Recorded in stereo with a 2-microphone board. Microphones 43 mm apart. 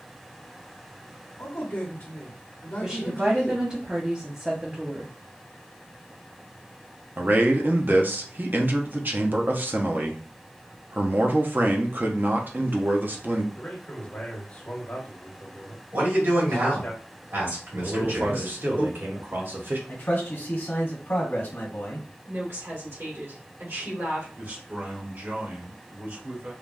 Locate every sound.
1.4 s a man speaking: 60° left (ahead or behind), 0.9 m
2.8 s a woman speaking: 30° right (ahead or behind), 0.7 m
7.2 s a man speaking: 45° right (ahead or behind), 0.6 m
13.6 s a man speaking: 45° left (ahead or behind), 1.0 m
15.9 s a man speaking: 60° right (ahead or behind), 1.8 m
17.8 s a man speaking: 55° right (ahead or behind), 1.0 m
19.9 s a man speaking: 55° left (ahead or behind), 1.2 m
22.3 s a woman speaking: 65° right (ahead or behind), 1.7 m
24.4 s a man speaking: 45° right (ahead or behind), 1.2 m